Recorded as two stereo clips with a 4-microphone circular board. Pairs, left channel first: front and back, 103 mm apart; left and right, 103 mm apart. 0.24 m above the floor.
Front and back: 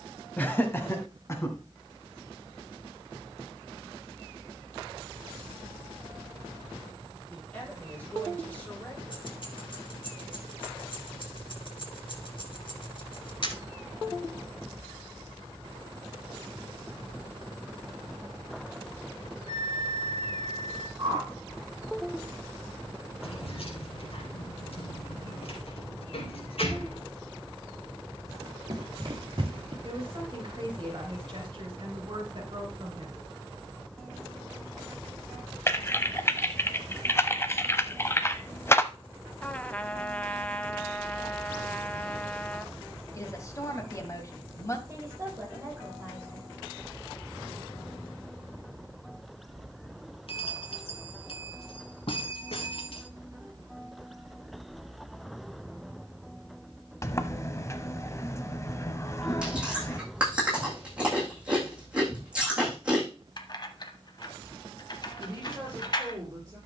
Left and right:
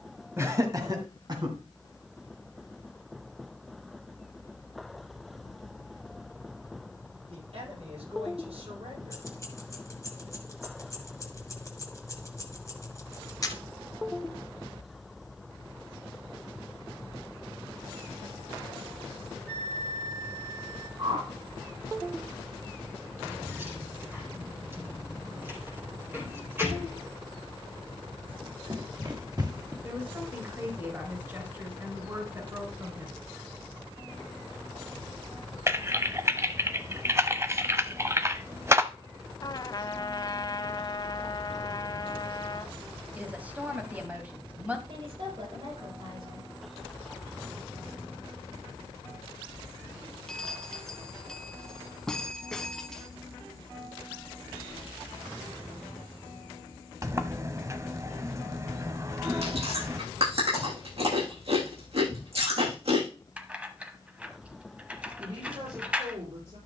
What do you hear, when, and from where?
0.4 s laughter: 55° right, 1.5 m; by 1.6 s 60° right, 2.5 m
7.3 s a man speaking: 75° right, 9 m
9.1 s keys jangling: 30° left, 2.5 m
13.4 s a camera shutter: 35° left, 1.5 m
19.5 s a flute: 10° left, 3.5 m
21.0 s a whoosh: 130° right, 4 m
23.2 s keys jangling: 20° right, 4 m
28.3 s running footsteps: 125° right, 2.5 m; by 29.7 s 145° right, 1.9 m
29.8 s a woman speaking: 140° right, 2.5 m
35.7 s typing on a keyboard: 45° right, 0.7 m
39.4 s a trumpet: 70° left, 0.6 m
43.1 s a woman speaking: 25° right, 1.8 m
44.9 s a woman speaking: 115° right, 7 m
50.3 s a bell: 10° left, 0.8 m
57.0 s a sliding door: 45° right, 0.8 m
59.4 s chewing: 100° right, 8 m
63.4 s keys jangling: 15° right, 1.0 m
65.2 s a woman speaking: 115° right, 5.5 m